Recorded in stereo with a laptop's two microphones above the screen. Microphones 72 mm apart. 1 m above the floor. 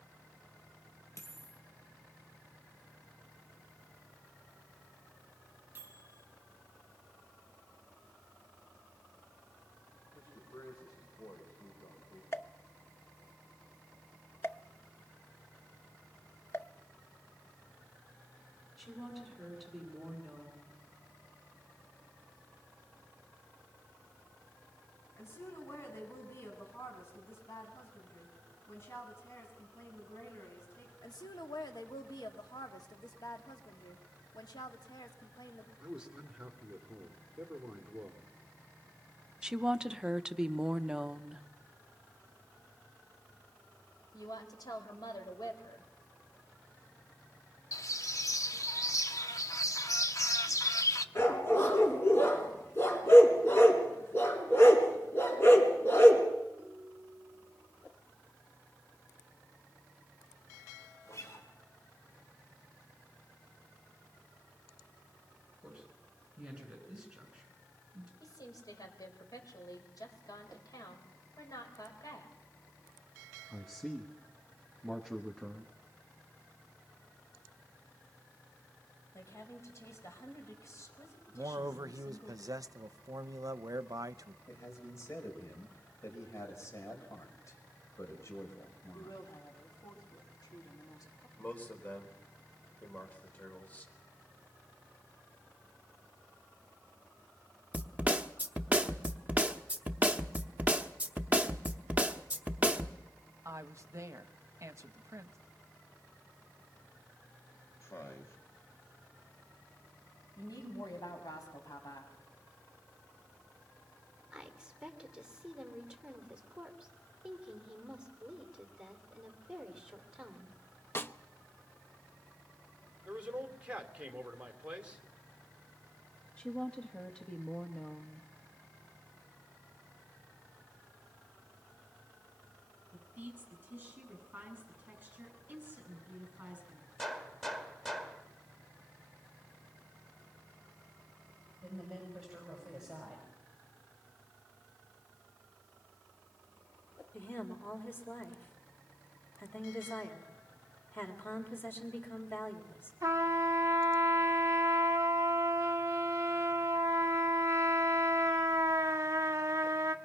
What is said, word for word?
Where is this before it moved on? She wanted her to be more known. And soon aware they will be of the harvest of this bad husbandry, when shall the tares complain the granary is taken. And soon aware they will be of the harvest of this bad husbandry, when shall the tares complain the... I was unhappy at home, never mind why. She wanted her to be more known. You ought to tell her mother to whip her. He entered at this juncture. He seems to have been perpetually just gone to town or not got back. I see, Marcher returned. Like having to taste a hundred exquisite dishes. Moreover, he was possessed of a formula whereby to... It has been said of him that he had a sad heart, but a joyful mind. We will, however, forthwith treat him the most... Most of them, remarked the turtles. I was there, answered the prince. Five. You needn't worry about Roscoe, Papa. I expected to see them return with his corpse, thinking he must bleed to death in a very short time. There was an old cat came over to my place. She wanted her to be more known. Feeds the tissue, refines the texture, instantly beautifies them. Then the men pushed her roughly aside. To him, all his life, a thing desired, had upon possession become valueless.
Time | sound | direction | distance
1.2 | a dropped coin | 45° left (ahead or behind) | 5.5 m
5.8 | a microwave | 30° right (ahead or behind) | 6 m
10.1 | a man speaking | 75° left (ahead or behind) | 4.5 m
12.3 | a pop | 35° left (ahead or behind) | 0.8 m
18.8 | a woman speaking | centre (ahead or behind) | 8.5 m
25.2 | a woman speaking | 35° left (ahead or behind) | 9.5 m
31.0 | a woman speaking | 80° left | 1.9 m
35.8 | a man speaking | 15° right (ahead or behind) | 2.5 m
39.4 | a woman speaking | 10° right (ahead or behind) | 0.8 m
44.1 | a woman speaking | 70° left (ahead or behind) | 4 m
47.7 | a bird | 50° left (ahead or behind) | 0.8 m
51.1 | a dog barking | 35° left (ahead or behind) | 4.5 m
56.6 | a ringtone | 25° right (ahead or behind) | 4.5 m
61.0 | a guitar | 45° left (ahead or behind) | 4 m
65.6 | a man speaking | 15° right (ahead or behind) | 10 m
68.2 | a woman speaking | 60° left (ahead or behind) | 5.5 m
73.5 | a man speaking | 5° left (ahead or behind) | 1.4 m
79.1 | a woman speaking | 45° left (ahead or behind) | 4.5 m
81.3 | a man speaking | 55° right (ahead or behind) | 0.7 m
84.5 | a man speaking | 45° left (ahead or behind) | 5 m
88.9 | a woman speaking | 70° left (ahead or behind) | 3.5 m
91.4 | a man speaking | 20° left (ahead or behind) | 4.5 m
97.7 | a snare drum | 25° right (ahead or behind) | 1.1 m
103.5 | a woman speaking | 45° right (ahead or behind) | 1.1 m
107.8 | a man speaking | 45° left (ahead or behind) | 1.9 m
110.4 | a woman speaking | 65° left (ahead or behind) | 6 m
114.3 | a woman speaking | 15° right (ahead or behind) | 3 m
121.0 | a snare drum | 30° left (ahead or behind) | 0.8 m
123.0 | a man speaking | 20° right (ahead or behind) | 3 m
126.4 | a woman speaking | 15° left (ahead or behind) | 1.2 m
132.9 | a woman speaking | 25° right (ahead or behind) | 8 m
137.0 | a gunshot | 5° left (ahead or behind) | 2.5 m
141.6 | a woman speaking | 10° right (ahead or behind) | 5.5 m
147.1 | a woman speaking | 35° left (ahead or behind) | 2 m
153.0 | a trumpet | 50° right (ahead or behind) | 1.3 m